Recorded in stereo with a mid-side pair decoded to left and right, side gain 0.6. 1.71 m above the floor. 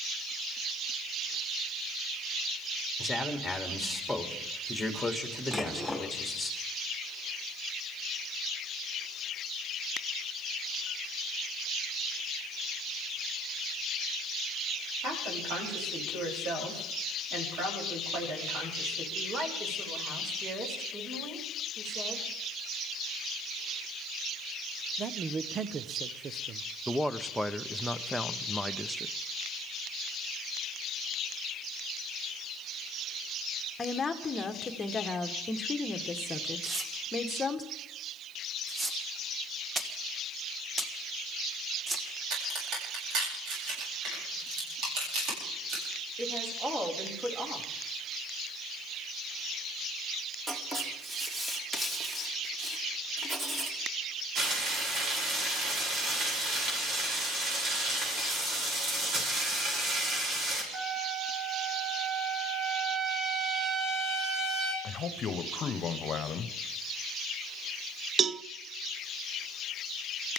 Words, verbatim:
As Adam Adams spoke, he drew closer to the desk at which his half unconsciously to herself, and probably quite unconsciously. "We like this little house, dearest, didn't we?" he said. "Let me repent it," said Tristram. "The water spider is not found in my district." "I am apt enough to think I have, in treating of this subject, made some..." It has all been put off. I hope you'll approve, Uncle Adam.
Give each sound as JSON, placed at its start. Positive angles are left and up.
{"t": 3.0, "sound": "a man speaking", "azimuth_deg": 5, "distance_m": 3.0}
{"t": 5.5, "sound": "dishes clattering", "azimuth_deg": 5, "distance_m": 4.0}
{"t": 15.0, "sound": "a woman speaking", "azimuth_deg": -60, "distance_m": 8.5}
{"t": 19.1, "sound": "a woman speaking", "azimuth_deg": -35, "distance_m": 6.0}
{"t": 25.0, "sound": "a man speaking", "azimuth_deg": -40, "distance_m": 1.0}
{"t": 26.9, "sound": "a man speaking", "azimuth_deg": 0, "distance_m": 1.0}
{"t": 33.8, "sound": "a woman speaking", "azimuth_deg": 25, "distance_m": 1.5}
{"t": 36.6, "sound": "tearing paper", "azimuth_deg": -25, "distance_m": 1.6}
{"t": 42.3, "sound": "a crack", "azimuth_deg": -65, "distance_m": 8.5}
{"t": 46.2, "sound": "a woman speaking", "azimuth_deg": -25, "distance_m": 6.0}
{"t": 50.5, "sound": "writing", "azimuth_deg": -20, "distance_m": 3.0}
{"t": 54.4, "sound": "frying", "azimuth_deg": -45, "distance_m": 7.5}
{"t": 60.7, "sound": "a trumpet", "azimuth_deg": -35, "distance_m": 5.5}
{"t": 64.8, "sound": "a man speaking", "azimuth_deg": 45, "distance_m": 1.2}
{"t": 68.2, "sound": "a cowbell", "azimuth_deg": -35, "distance_m": 0.6}